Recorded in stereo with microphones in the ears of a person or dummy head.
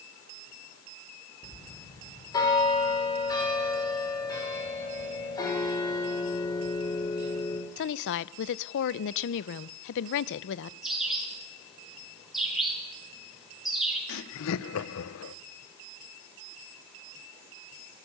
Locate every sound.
1.4 s a bell: 20° left (ahead or behind), 5.5 m
7.8 s a woman speaking: 65° left (ahead or behind), 0.7 m
10.8 s a bird: centre (ahead or behind), 6 m
14.1 s laughter: 70° left (ahead or behind), 1.0 m